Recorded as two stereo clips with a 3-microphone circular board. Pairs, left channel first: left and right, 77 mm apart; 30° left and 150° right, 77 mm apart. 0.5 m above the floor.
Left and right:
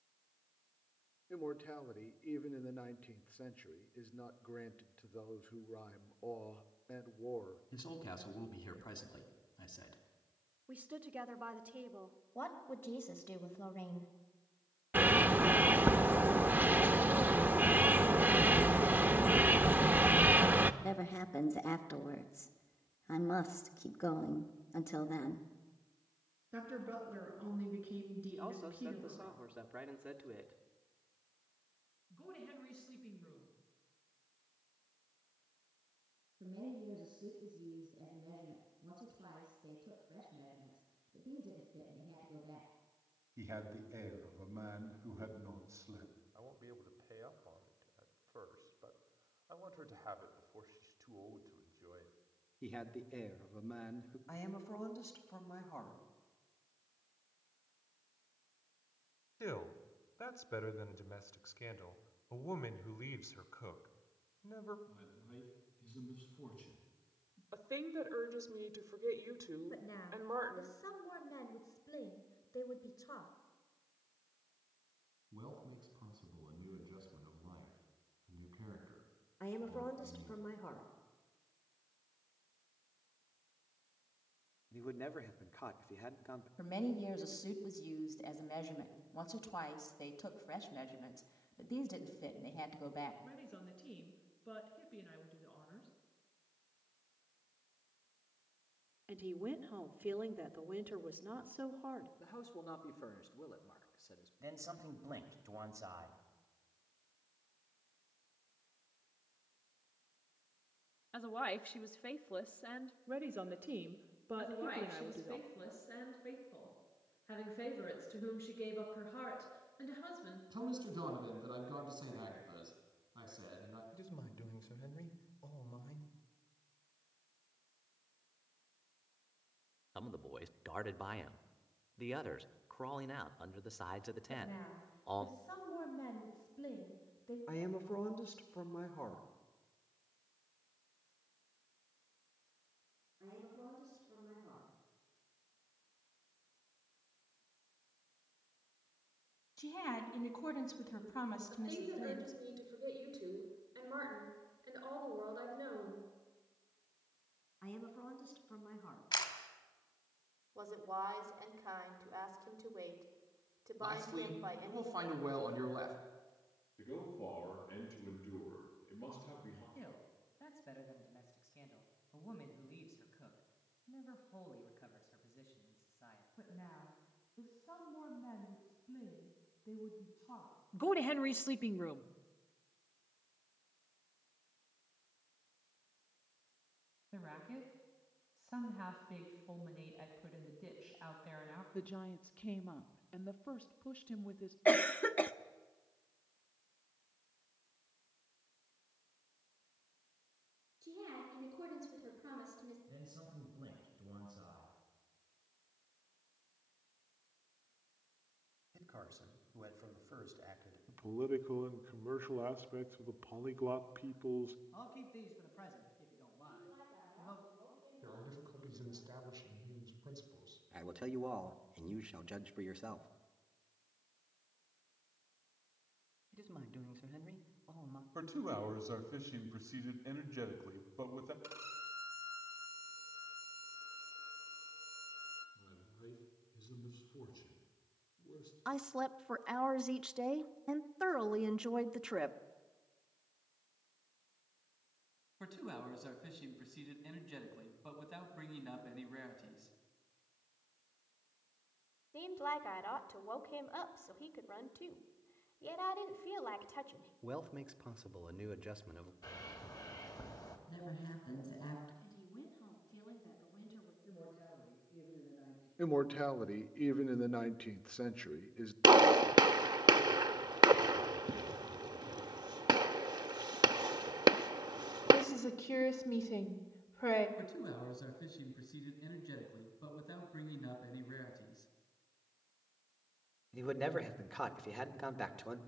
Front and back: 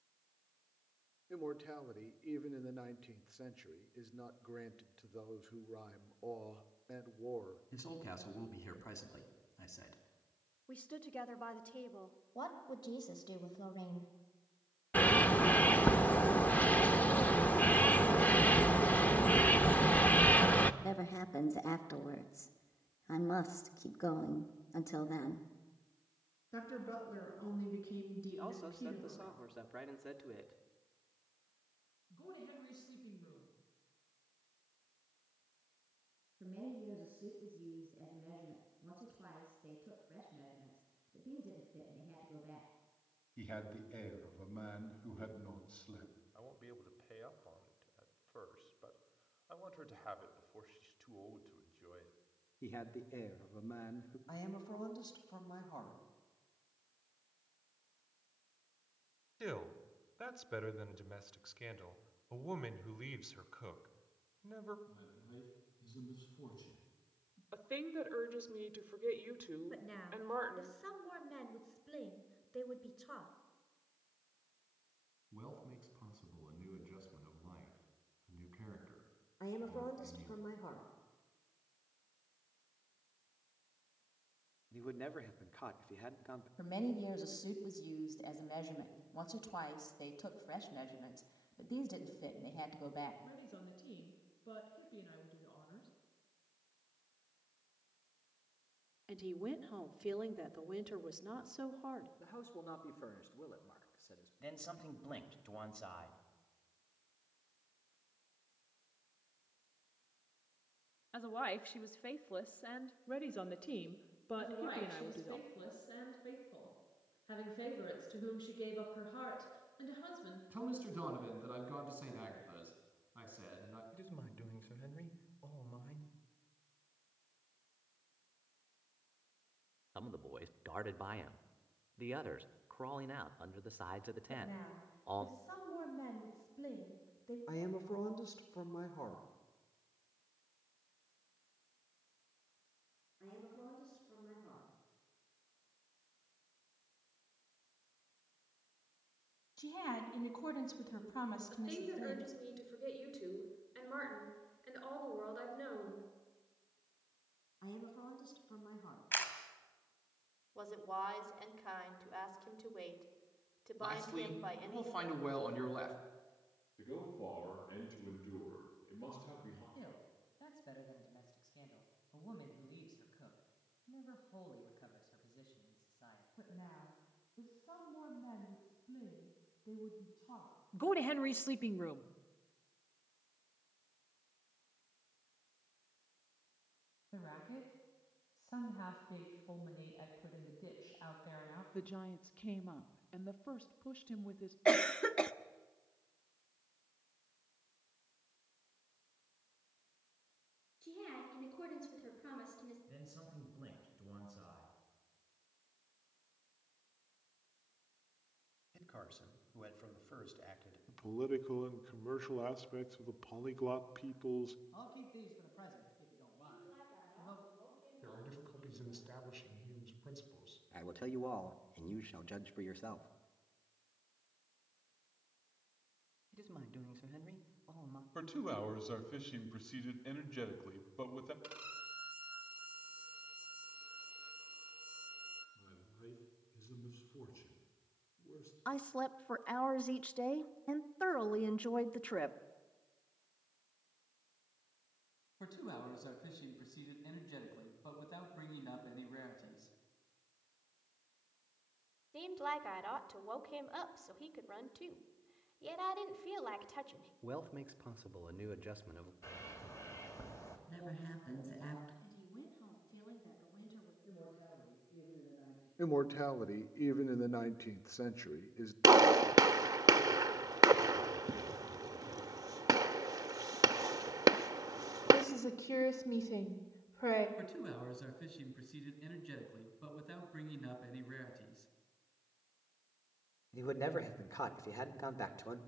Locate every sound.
1.3 s a man speaking: 130° left, 0.9 m
7.7 s a man speaking: 75° left, 3 m
10.7 s a woman speaking: 30° right, 1.4 m
12.3 s a woman speaking: 30° left, 2.5 m
14.9 s a bird: 30° right, 0.6 m
20.8 s a woman speaking: 55° left, 0.9 m
26.5 s a woman speaking: 25° right, 7 m
28.3 s a man speaking: 55° right, 1.3 m
32.1 s a woman speaking: 10° left, 6 m
36.4 s a woman speaking: 85° right, 5 m
43.4 s a man speaking: 45° right, 3.5 m
46.4 s a man speaking: 60° right, 1.8 m
52.6 s a man speaking: 20° left, 0.9 m
54.3 s a woman speaking: 40° left, 3.5 m
59.4 s a man speaking: 125° left, 1.2 m
64.9 s a man speaking: 15° left, 5 m
67.5 s a woman speaking: 90° right, 1.4 m
69.7 s a woman speaking: 115° left, 2.5 m
75.3 s a man speaking: 75° right, 6 m
79.4 s a woman speaking: 40° left, 1.9 m
84.7 s a man speaking: 85° left, 0.9 m
86.6 s a woman speaking: 55° left, 2.5 m
93.2 s a woman speaking: 10° left, 5 m
99.1 s a woman speaking: 85° right, 1.1 m
102.2 s a man speaking: 75° left, 1.1 m
104.4 s a man speaking: 50° right, 2.5 m
111.1 s a woman speaking: 55° left, 0.8 m
113.1 s a woman speaking: 40° right, 1.0 m
114.4 s a woman speaking: 35° left, 7.5 m
120.5 s a man speaking: 80° right, 5 m
123.9 s a man speaking: 90° left, 2.5 m
129.9 s a man speaking: 175° left, 0.8 m
134.3 s a woman speaking: 65° left, 3 m
137.5 s a woman speaking: 35° left, 1.3 m
143.2 s a woman speaking: 45° right, 9.5 m
149.6 s a woman speaking: 55° left, 3 m
151.5 s a woman speaking: 60° right, 6 m
157.6 s a woman speaking: 20° left, 4.5 m
159.1 s a camera shutter: 95° left, 2 m
160.6 s a woman speaking: 55° right, 2.5 m
163.8 s a man speaking: 55° right, 3.5 m
166.8 s a man speaking: 55° left, 9.5 m
169.8 s a man speaking: 35° left, 2.5 m
176.4 s a woman speaking: 40° left, 4 m
180.7 s a woman speaking: 60° left, 0.8 m
187.1 s a woman speaking: 5° right, 3 m
191.7 s a woman speaking: 60° left, 0.8 m
194.7 s a cough: 85° left, 0.7 m
200.8 s a woman speaking: 50° right, 9 m
202.9 s a man speaking: 70° right, 4.5 m
208.7 s a man speaking: 50° right, 2.5 m
210.9 s a man speaking: 60° right, 0.9 m
214.7 s a man speaking: 35° left, 4 m
216.4 s a woman speaking: 60° right, 10 m
218.0 s a man speaking: 65° right, 4 m
220.7 s a man speaking: 20° right, 1.1 m
226.3 s a man speaking: 120° right, 1.4 m
228.2 s a man speaking: 50° right, 1.7 m
231.4 s a violin: 90° right, 1.5 m
235.6 s a man speaking: 80° left, 4.5 m
238.7 s a woman speaking: 20° right, 0.8 m
245.4 s a man speaking: straight ahead, 3.5 m
252.1 s a woman speaking: 120° left, 1.4 m
257.2 s a man speaking: 145° right, 1.0 m
259.2 s a bird: 70° left, 2.5 m
260.7 s a woman speaking: 95° left, 7 m
262.0 s a woman speaking: 60° left, 5.5 m
264.1 s a man speaking: 35° left, 6.5 m
265.8 s a man speaking: 20° left, 0.8 m
268.8 s a gunshot: 115° right, 0.6 m
275.1 s a woman speaking: 55° left, 2 m
277.4 s a man speaking: 105° left, 3.5 m
283.5 s a man speaking: 5° left, 1.5 m